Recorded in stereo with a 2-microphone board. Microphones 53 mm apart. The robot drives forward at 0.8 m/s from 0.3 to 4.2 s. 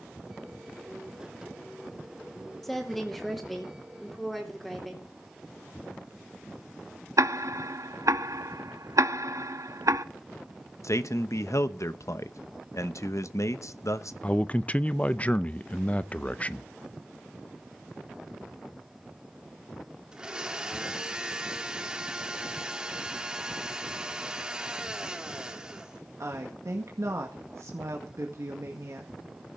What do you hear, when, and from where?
2.6 s a woman speaking: 5° left (ahead or behind), 1.9 m
7.2 s ticking: 85° right, 0.8 m
10.8 s a man speaking: 70° left (ahead or behind), 0.8 m
14.2 s a man speaking: 25° left (ahead or behind), 0.6 m
20.1 s a blender: 15° right (ahead or behind), 1.6 m
26.2 s a woman speaking: 65° right (ahead or behind), 1.9 m